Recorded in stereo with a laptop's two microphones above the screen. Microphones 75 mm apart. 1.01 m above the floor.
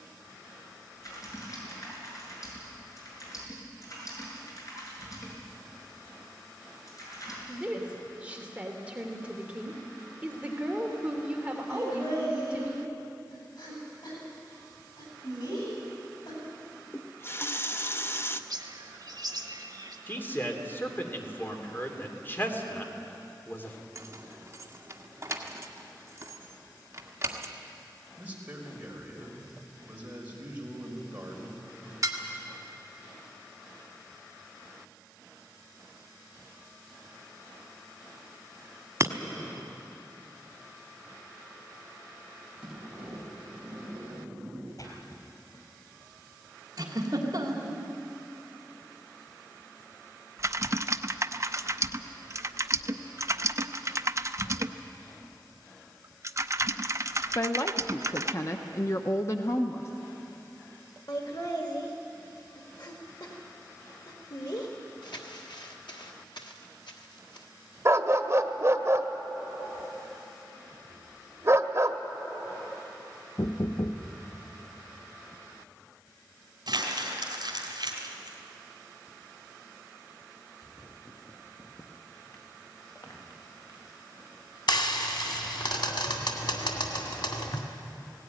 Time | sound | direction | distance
1.0 | typing on a keyboard | 50° left (ahead or behind) | 7 m
7.5 | a woman speaking | 15° right (ahead or behind) | 2.5 m
11.7 | laughter | 75° left (ahead or behind) | 9.5 m
16.9 | a running tap | 30° left (ahead or behind) | 0.8 m
18.5 | a bird | 60° right (ahead or behind) | 1.8 m
20.1 | a man speaking | 30° left (ahead or behind) | 2.5 m
23.9 | keys jangling | 35° right (ahead or behind) | 1.6 m
28.2 | a man speaking | 20° right (ahead or behind) | 5.5 m
32.0 | dishes clattering | 45° right (ahead or behind) | 2 m
39.0 | breaking glass | 40° right (ahead or behind) | 1.3 m
42.6 | a sliding door | 10° right (ahead or behind) | 6.5 m
44.8 | a splash | 55° left (ahead or behind) | 3.5 m
46.8 | a giggle | 55° right (ahead or behind) | 2.5 m
50.4 | typing on a keyboard | 40° right (ahead or behind) | 0.7 m
57.4 | a woman speaking | 40° left (ahead or behind) | 0.7 m
61.1 | laughter | 60° left (ahead or behind) | 1.5 m
65.0 | crumpling | 75° left (ahead or behind) | 1.4 m
67.8 | a dog barking | 35° right (ahead or behind) | 0.9 m
73.4 | knocking | 50° left (ahead or behind) | 0.6 m
76.7 | crumpling | 65° right (ahead or behind) | 3 m
80.6 | footsteps | 50° left (ahead or behind) | 1.5 m
84.7 | frying | 70° left (ahead or behind) | 2 m